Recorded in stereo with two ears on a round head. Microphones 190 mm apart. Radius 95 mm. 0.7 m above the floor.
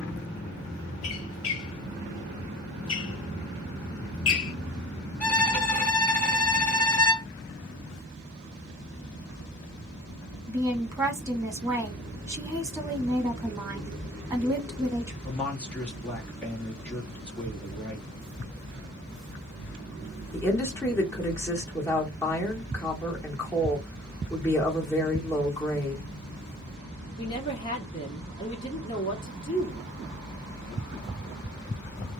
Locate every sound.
1.0 s a squeak: 65° left (ahead or behind), 1.0 m
5.2 s a violin: 10° left (ahead or behind), 1.8 m
10.5 s a woman speaking: 15° right (ahead or behind), 1.2 m
15.2 s a man speaking: 5° left (ahead or behind), 1.2 m
20.3 s a woman speaking: 10° left (ahead or behind), 1.4 m
27.2 s a woman speaking: 20° left (ahead or behind), 1.4 m